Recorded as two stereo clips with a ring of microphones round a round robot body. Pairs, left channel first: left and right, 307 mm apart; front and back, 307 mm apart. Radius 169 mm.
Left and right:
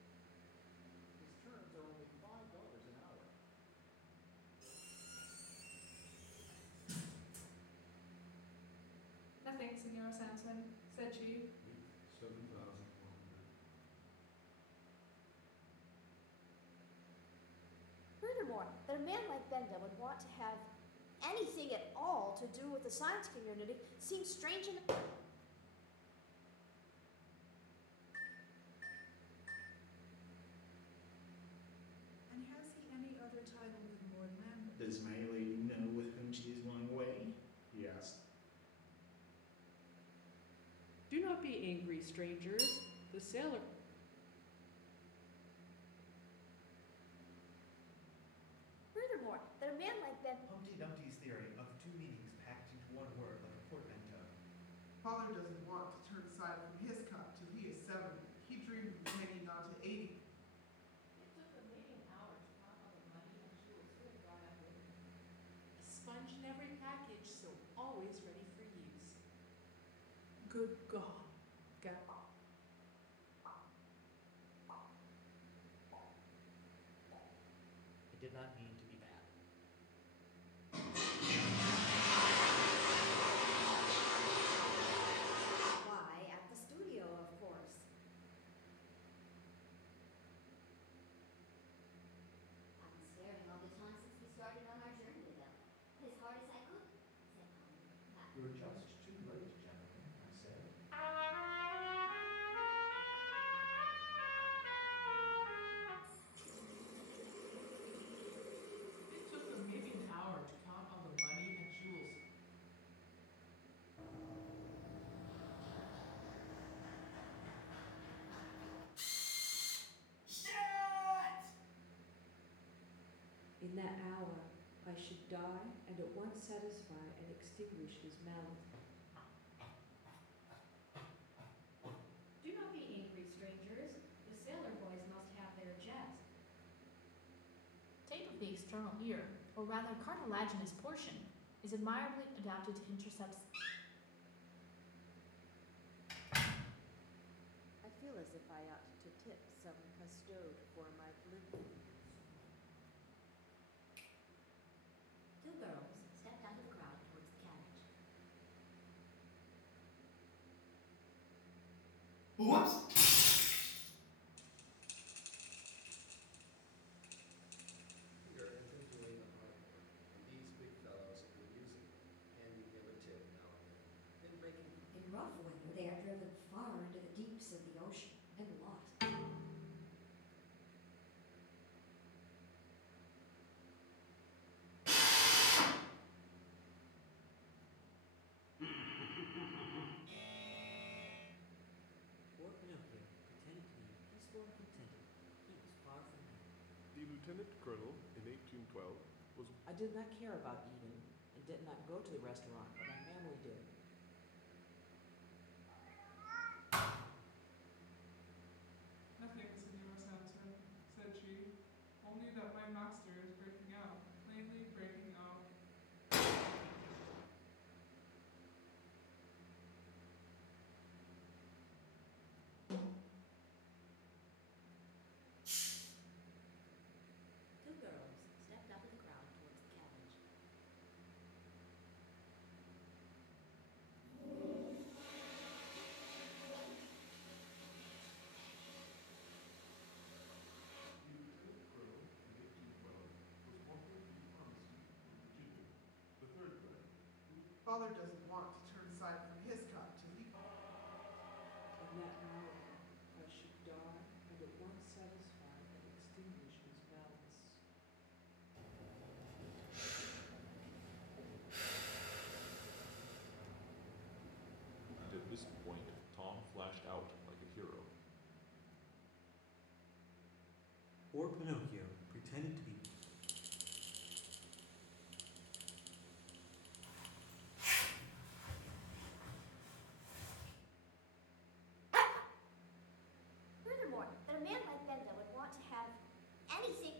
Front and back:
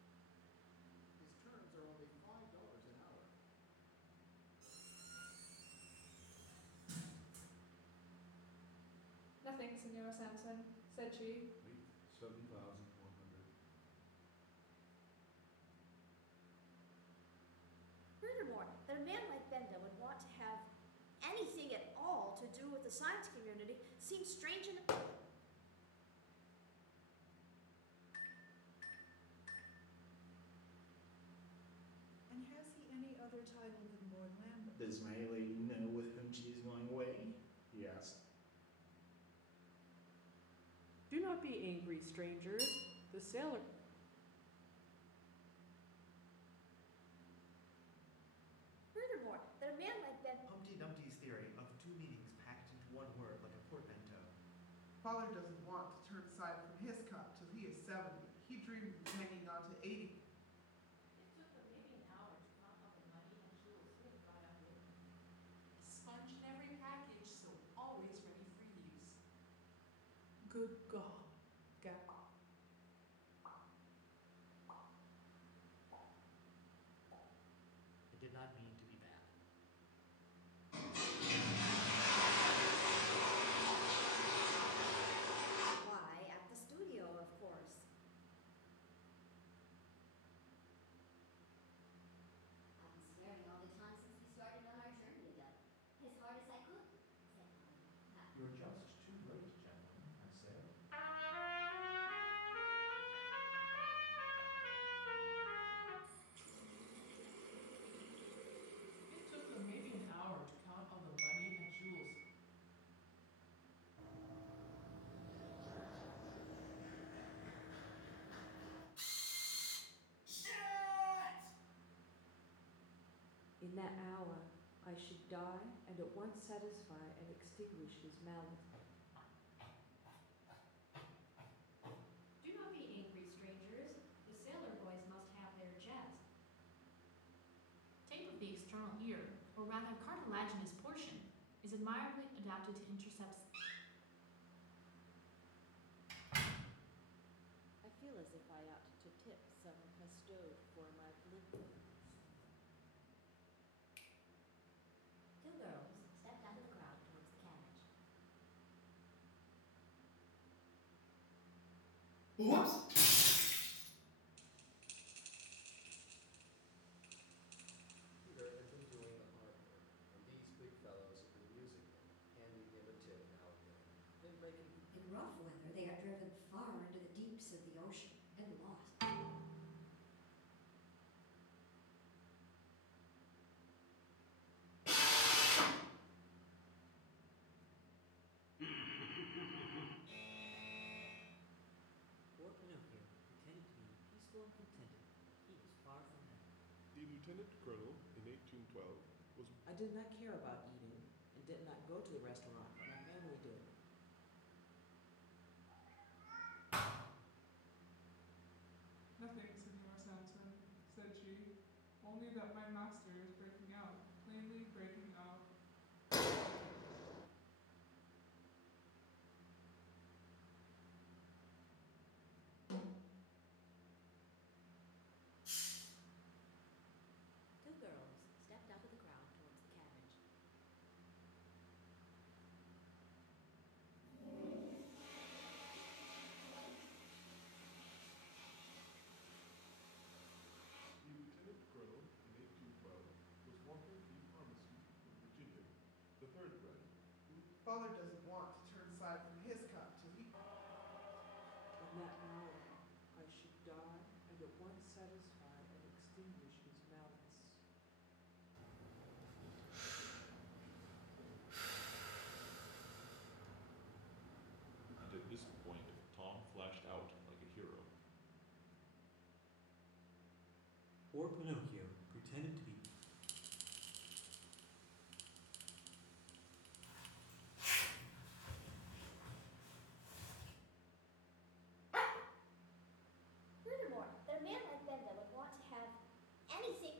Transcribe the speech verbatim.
His terms are only five dollars an hour. Nothing, Senora Sampson, said she. Seven thousand one hundred. Furthermore, that a man like Benda would want to have anything at all to do with the science community seems strange and... And has he any other title than Lord Lambeth? Does my lady know with whom she is going away? He asked. Do not be angry, strangers. The sailor... Furthermore, that a man like Ben... Humpty Dumpty's theory of two meanings packed into one word like a portmanteau. Father doesn't want to turn aside from his cup till he is seventy. He dreamed of hanging on to eighty. It took the meeting hour to count all the money and she was soon brought up with a sponge in every package, so always ready for use. Good God, get up. I did not mean to be bad. Why, at the studio, of course. I've been staring all the time since we started on our journey together. As hard as I could, said Holly. You're just too late, gentlemen, I said. To count all the money and jewels. Shit! In that hour, I should die and at once satisfy and extinguish his malice. Do not be angry, strangers. The sailor boys must have their jest. Tape of the external ear, or rather cartilaginous portion, is admirably adapted to intercept. I feel as if I ought to tip some custode for my flint. Two girls stepped out of the crowd towards the carriage. Whoops! Doing the hard work, and these big fellows will be using them, handing him a tip now and then, and making... In rough weather, they are driven far into the deeps of the ocean and lost. Poor Pinocchio pretended to be peaceful and contented. He was far from that. The lieutenant colonel, in eighteen twelve, was... I did not care about eating, and did not go to the restaurant, but my family did. Nothing, Senora Sampson, said she. Only that my master is breaking out, plainly breaking out. Two girls stepped out of the crowd towards the carriage. The lieutenant colonel in eighteen twelve was Walter B. Armistead in Virginia, the third one. Father doesn't want to turn aside from his cup till he... In that hour, I should die and at once satisfy and extinguish his malice. And at this point, Tom flashed out like a hero. Poor Pinocchio pretended to be... Furthermore, that a man like Benda would want to have anything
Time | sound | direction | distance
1.2 | a man speaking | 5° left | 1.2 m
4.6 | a squeak | 155° right | 2.5 m
9.4 | a woman speaking | 75° left | 1.8 m
11.6 | a man speaking | 80° left | 1.7 m
18.2 | a woman speaking | 160° left | 1.0 m
24.9 | hammering | 25° right | 0.7 m
28.1 | a microwave | 10° right | 1.1 m
32.3 | a woman speaking | 65° left | 1.4 m
34.8 | a man speaking | 75° left | 1.7 m
41.1 | a woman speaking | 105° left | 0.9 m
42.6 | a bell | 95° right | 3 m
49.0 | a woman speaking | 135° left | 1.1 m
50.5 | a man speaking | 30° left | 1.5 m
55.0 | a woman speaking | 85° left | 4.5 m
59.1 | a snare drum | 175° left | 2 m
61.2 | a woman speaking | 5° left | 5.5 m
65.8 | a woman speaking | 155° right | 3 m
70.4 | a woman speaking | 130° right | 1.0 m
72.1 | a pop | 30° left | 4 m
78.1 | a man speaking | straight ahead | 1.2 m
80.7 | a toilet flushing | 5° left | 5.5 m
85.8 | a woman speaking | 35° left | 1.6 m
92.8 | a woman speaking | 20° left | 5 m
98.3 | a man speaking | 5° right | 6 m
100.9 | a trumpet | 45° left | 3.5 m
106.0 | a running tap | 170° right | 1.0 m
109.1 | a woman speaking | 55° left | 3.5 m
111.2 | a chime | 175° right | 0.9 m
114.0 | running footsteps | 175° left | 1.1 m
119.0 | a drill | 85° left | 4.5 m
120.3 | a shout | 5° left | 5.5 m
123.6 | a woman speaking | 75° right | 0.9 m
128.7 | footsteps | 5° left | 5 m
132.4 | a woman speaking | 35° right | 4 m
138.1 | a woman speaking | 165° left | 2.0 m
143.5 | a door slam | straight behind | 2.5 m
147.8 | a woman speaking | 150° right | 0.8 m
151.5 | a finger snap | 20° right | 1.4 m
155.4 | a woman speaking | 105° right | 2.5 m
162.4 | breaking glass | 50° left | 3.5 m
164.4 | a bell | 170° left | 2.5 m
168.2 | a man speaking | 65° right | 1.7 m
174.9 | a woman speaking | 15° left | 5 m
179.0 | a piano | 150° left | 0.8 m
184.9 | a drill | 70° right | 4.5 m
188.6 | laughter | 20° left | 0.9 m
190.1 | a buzzer | 60° right | 2.5 m
192.4 | a man speaking | 135° left | 1.2 m
196.9 | a man speaking | 165° left | 0.8 m
199.7 | a woman speaking | straight ahead | 1.0 m
202.8 | a cat meowing | 110° right | 0.7 m
206.7 | a thud | 95° right | 1.7 m
209.2 | a woman speaking | 75° left | 4 m
216.1 | a gunshot | 75° left | 0.7 m
222.7 | a snare drum | straight ahead | 4 m
225.4 | a hiss | 55° right | 3 m
227.6 | a woman speaking | 50° right | 1.0 m
234.0 | a toilet flushing | 50° right | 5 m
241.0 | a man speaking | 90° left | 3 m
247.7 | a woman speaking | 60° right | 2 m
250.3 | singing | 40° left | 1.8 m
251.8 | a woman speaking | 70° left | 1.1 m
258.6 | breathing | 150° right | 1.4 m
265.0 | a man speaking | 145° right | 1.0 m
271.1 | a man speaking | 150° left | 1.4 m
272.8 | a bell | 160° right | 0.8 m
276.8 | a zipper | 50° right | 5.5 m
281.9 | a dog barking | 85° right | 0.5 m
283.6 | a woman speaking | 110° right | 1.3 m